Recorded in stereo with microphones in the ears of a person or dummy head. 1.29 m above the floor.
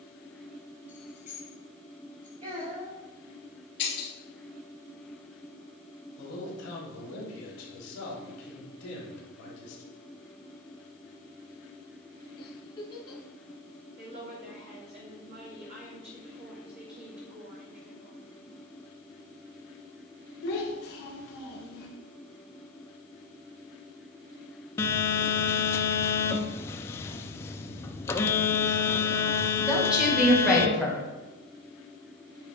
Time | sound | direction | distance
0.9 | keys jangling | 5° right (ahead or behind) | 2.0 m
2.4 | a child speaking | 35° right (ahead or behind) | 1.6 m
3.8 | breaking glass | 35° left (ahead or behind) | 1.6 m
6.2 | a man speaking | 85° left | 3 m
12.4 | a giggle | 25° left (ahead or behind) | 2 m
14.0 | a woman speaking | 50° right (ahead or behind) | 2.5 m
20.4 | a child speaking | 65° left (ahead or behind) | 3 m
24.8 | a phone buzzing | 15° left (ahead or behind) | 0.6 m
29.7 | a woman speaking | centre (ahead or behind) | 1.8 m